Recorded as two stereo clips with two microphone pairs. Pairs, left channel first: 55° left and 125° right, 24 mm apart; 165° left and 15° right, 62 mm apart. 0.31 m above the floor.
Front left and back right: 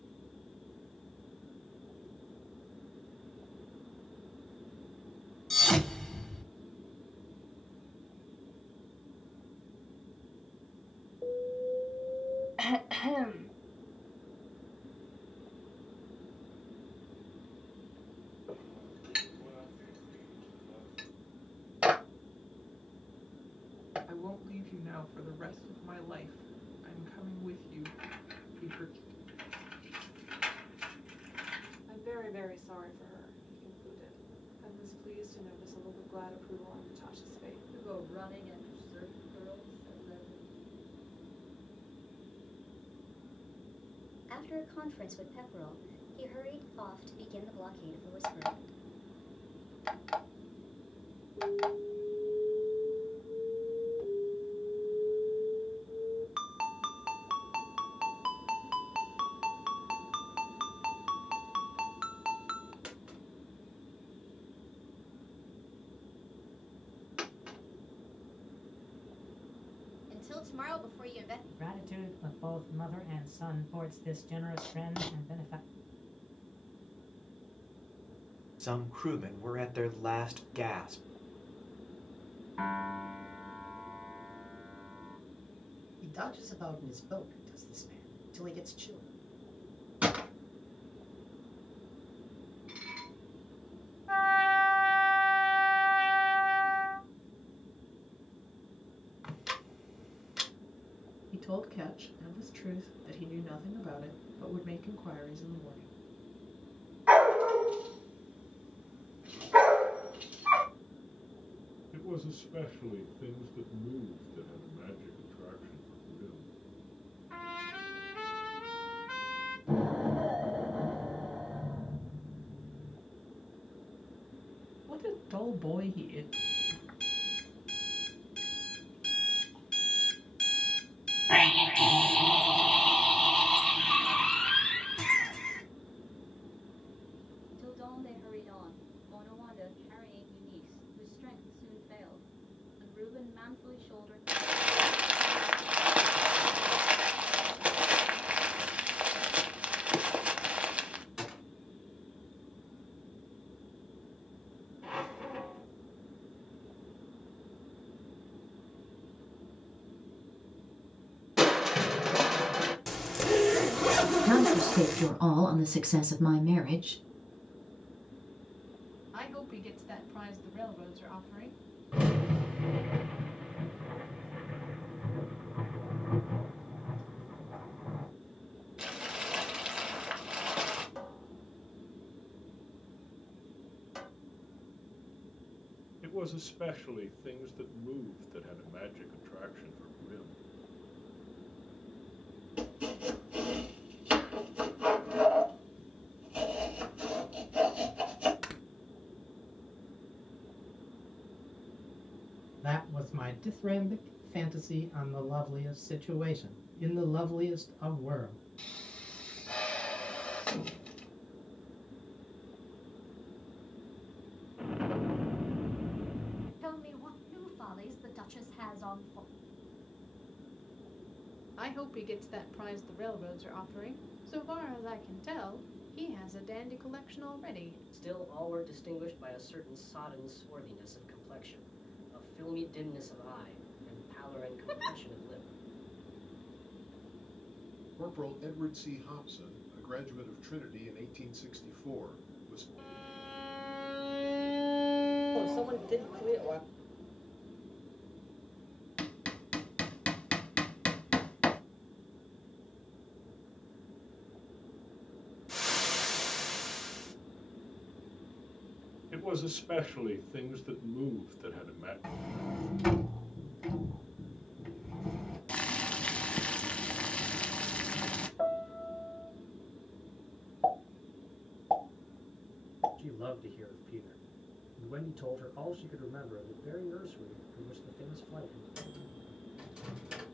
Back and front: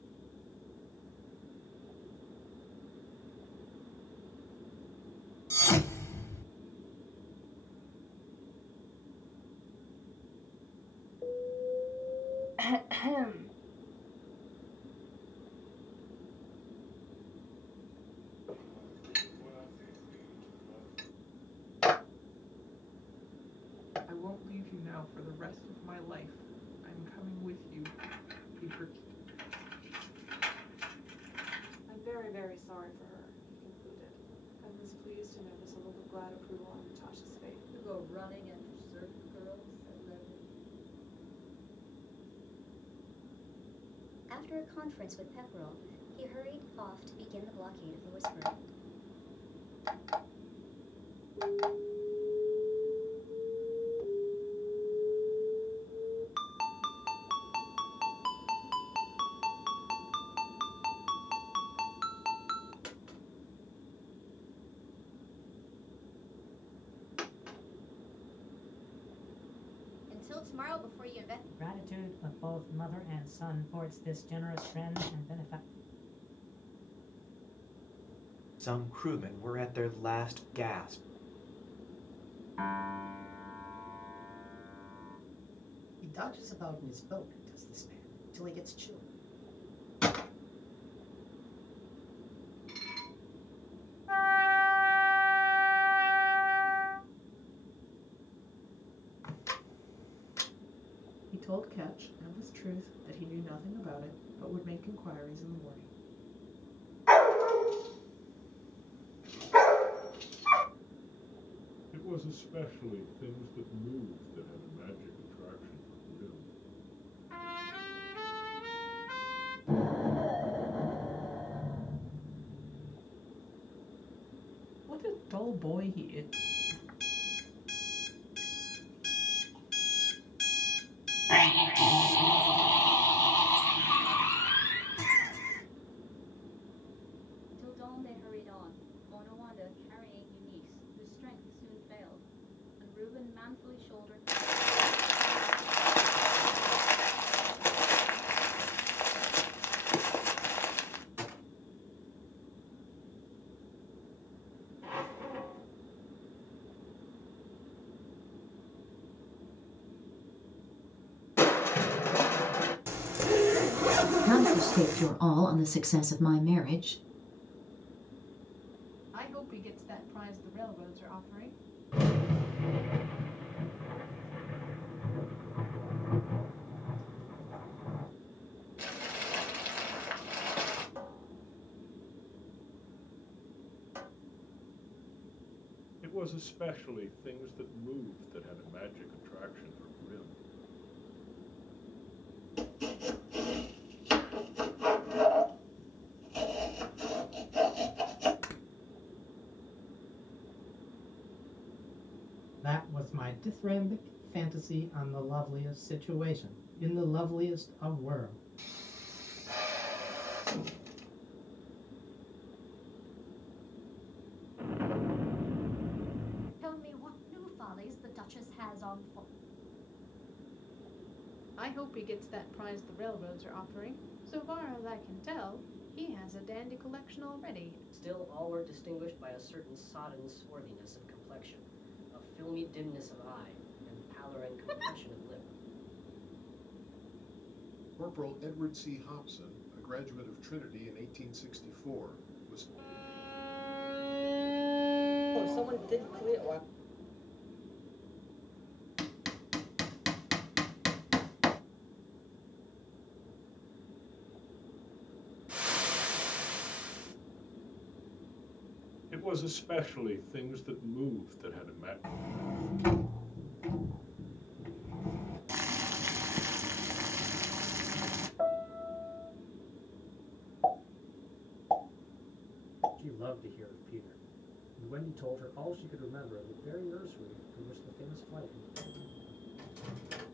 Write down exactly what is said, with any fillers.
I won't leave you now for the rest of my life. I'm coming with you. Peter. I'm very, very sorry for her, he concluded, and was pleased to notice a look of glad approval on Natasha's face. You go running after servant girls, said Leslie. After a conference with Pepperell, he hurried off to begin the blockade of the Whisperer. Until tomorrow before you invest... The gratitude of both mother and son towards this generous friend and benefactor. Some crewmen were at their last gasp. He dodges about in his boat, does this man, till he gets chilled. He told Ketch, and with truth, that he knew nothing about it, but would make inquiries in the morning. It was especially things that moved that had a magic attraction for Grimm. What a dull boy he is. Till dawn they hurried on, Onawandah carrying Eunice, whose strength soon failed, and Reuben manfully shouldered... Not to stake your all on the success of my marriage. I hope he gets that prize the railroads are offering. It was especially things that moved that had a magic attraction for Grimm. That was my dithyrambic fantasy on the loveliest situation, in the loveliest of worlds. Tell me what new follies the Duchess has on foot. I hope he gets that prize the railroads are offering. So far as I can tell, he has a dandy collection already. Still, all are distinguished by a certain sodden swarthiness of complexion, a filmy dimness of eye, and pallor and compression of lip. Corporal Edward C. Hobson, a graduate of Trinity in eighteen sixty-four, was... Oh, someone did clear... Well, it was especially things that moved that had a magic. She loved to hear of Peter, and Wendy told her all she could remember of the very nursery from which the famous flight had come.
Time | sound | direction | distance
5.5 | a thud | 125° left | 1.2 m
11.2 | an alarm | 110° left | 1.6 m
12.6 | throat clearing | 65° right | 0.8 m
18.5 | a clink | 85° right | 2.5 m
21.8 | a clap | 115° right | 1.5 m
24.1 | a woman speaking | 80° right | 2 m
27.9 | keys jangling | 80° right | 1.3 m
31.9 | a woman speaking | 115° right | 1.6 m
37.7 | a woman speaking | 90° right | 3 m
44.3 | a woman speaking | 60° left | 1.3 m
48.2 | an alarm clock | 10° right | 0.9 m
51.4 | an alarm | 95° right | 3.5 m
56.4 | a ringtone | 105° right | 0.5 m
62.8 | a dropped coin | 85° right | 1.8 m
67.2 | a dropped coin | 85° right | 1.7 m
70.1 | a woman speaking | 65° right | 1.3 m
71.5 | a man speaking | 120° right | 1.8 m
74.6 | writing | 25° left | 0.7 m
78.6 | a man speaking | 140° right | 1.2 m
82.6 | a piano | 70° right | 3 m
86.0 | a man speaking | 75° right | 3 m
90.0 | a gunshot | 115° right | 1.7 m
92.7 | dishes clattering | 105° right | 1.8 m
94.1 | a trumpet | 40° right | 1.5 m
99.2 | ticking | 160° left | 1.0 m
101.3 | a woman speaking | 60° right | 2 m
107.1 | a dog barking | 115° right | 1.1 m
111.9 | a man speaking | 85° right | 2.5 m
117.3 | a trumpet | 85° right | 3 m
119.7 | an explosion | 95° right | 1.5 m
124.9 | a woman speaking | 115° right | 1.9 m
126.3 | an alarm clock | 90° left | 1.0 m
131.3 | a scream | 125° left | 1.4 m
137.6 | a woman speaking | 100° right | 3 m
144.3 | crumpling | 140° right | 0.6 m
151.2 | a gunshot | 60° right | 2.5 m
154.8 | a squeak | 70° right | 2 m
161.4 | crushing | 165° left | 0.6 m
162.9 | a zipper | 35° right | 0.9 m
164.3 | a woman speaking | 110° right | 2 m
169.1 | a woman speaking | 60° right | 2 m
171.9 | a crack | 95° right | 2 m
178.8 | crumpling | 75° right | 2.5 m
180.9 | a cupboard door | 55° right | 0.8 m
186.0 | a man speaking | 175° right | 0.8 m
192.6 | chopping | 100° right | 3 m
198.4 | snoring | 170° left | 1.0 m
202.6 | a man speaking | 85° right | 2 m
208.6 | a pop | 30° left | 0.9 m
214.6 | an explosion | 65° right | 0.7 m
216.6 | a woman speaking | 85° left | 1.4 m
221.6 | a woman speaking | 110° left | 0.9 m
227.9 | a man speaking | 40° left | 1.4 m
234.7 | a giggle | 75° left | 0.6 m
238.0 | a man speaking | 100° right | 3 m
242.8 | a violin | 35° right | 1.8 m
245.3 | a microwave | 105° right | 0.8 m
249.0 | hammering | 75° left | 0.7 m
255.5 | frying | straight ahead | 0.5 m
259.1 | a man speaking | 100° right | 1.3 m
262.0 | a sliding door | 130° left | 1.9 m
265.5 | boiling | 30° left | 0.5 m
268.4 | a piano | 40° left | 1.0 m
270.6 | a pop | 120° right | 1.5 m
273.0 | a man speaking | 70° right | 2.5 m
278.8 | a microwave | 80° right | 3 m